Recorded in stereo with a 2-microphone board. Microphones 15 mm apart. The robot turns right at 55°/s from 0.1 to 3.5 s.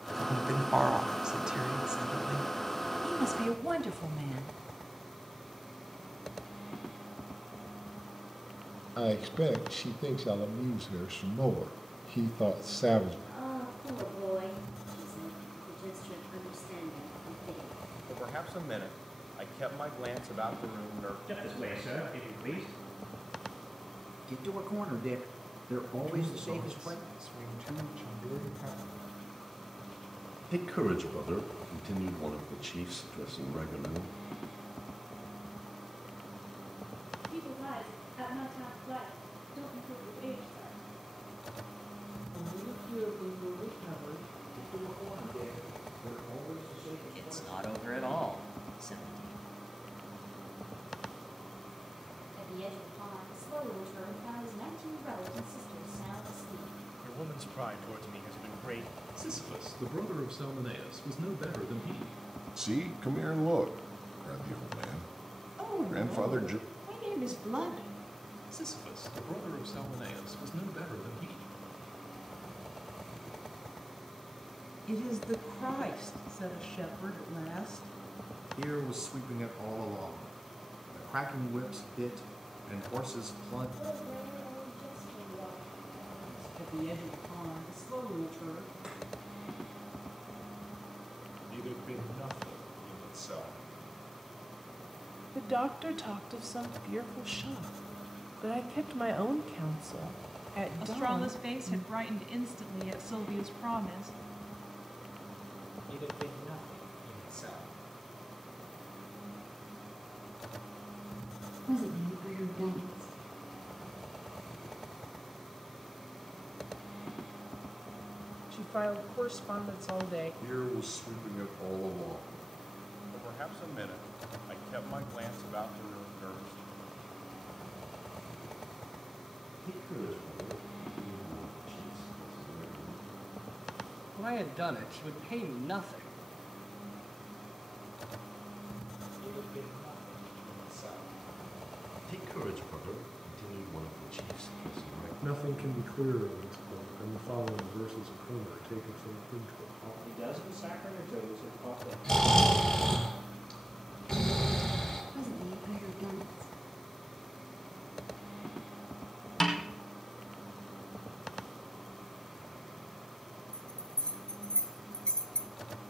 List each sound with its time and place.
0.1 s a woman speaking: 155° right, 1.4 m; by 2.5 s 25° right, 1.4 m
3.0 s a woman speaking: 5° left (ahead or behind), 1.1 m; by 4.5 s 10° right (ahead or behind), 1.1 m
9.0 s a man speaking: 10° left (ahead or behind), 1.1 m
13.3 s a woman speaking: 5° right (ahead or behind), 5 m
18.1 s a man speaking: 15° right (ahead or behind), 1.6 m
21.3 s a man speaking: 15° right (ahead or behind), 4.5 m
24.3 s a man speaking: 50° right (ahead or behind), 2.5 m
26.0 s a man speaking: 55° right (ahead or behind), 2.5 m
30.5 s a man speaking: centre (ahead or behind), 1.5 m
37.3 s a woman speaking: 25° right (ahead or behind), 5 m
42.3 s a woman speaking: 45° right (ahead or behind), 9 m
44.5 s a man speaking: 30° right (ahead or behind), 8 m
47.1 s a man speaking: 35° left (ahead or behind), 1.4 m
52.4 s a woman speaking: 55° right (ahead or behind), 9 m
57.0 s a man speaking: 15° left (ahead or behind), 1.2 m
59.2 s a man speaking: 55° right (ahead or behind), 3 m
62.6 s a man speaking: 35° right (ahead or behind), 1.1 m
65.6 s a woman speaking: 60° right (ahead or behind), 3 m
68.5 s a man speaking: 35° left (ahead or behind), 1.9 m
74.9 s a woman speaking: 45° left (ahead or behind), 2.0 m
78.6 s a man speaking: 40° right (ahead or behind), 3 m
83.8 s a woman speaking: 30° right (ahead or behind), 6 m
86.6 s a woman speaking: centre (ahead or behind), 3 m
88.8 s chopping: 65° right (ahead or behind), 5.5 m
91.5 s a man speaking: 5° right (ahead or behind), 3 m
95.3 s a woman speaking: 15° right (ahead or behind), 0.9 m
100.8 s a woman speaking: 30° right (ahead or behind), 1.7 m
105.9 s a man speaking: 45° left (ahead or behind), 3 m
111.7 s a woman speaking: 55° right (ahead or behind), 2.5 m
118.5 s a woman speaking: 20° left (ahead or behind), 0.9 m
120.4 s a man speaking: centre (ahead or behind), 3 m
123.1 s a man speaking: 25° left (ahead or behind), 1.5 m
129.6 s a man speaking: 5° left (ahead or behind), 5 m
134.2 s a man speaking: 10° right (ahead or behind), 1.3 m
139.2 s a man speaking: 30° right (ahead or behind), 6 m
142.1 s a man speaking: 45° left (ahead or behind), 2.5 m
145.2 s a man speaking: 40° right (ahead or behind), 3 m
150.0 s a man speaking: 55° right (ahead or behind), 6.5 m
152.0 s snoring: 30° left (ahead or behind), 4 m
155.1 s a woman speaking: 65° right (ahead or behind), 3 m
159.4 s a snare drum: 15° left (ahead or behind), 2.5 m
163.5 s a bell: 50° left (ahead or behind), 1.0 m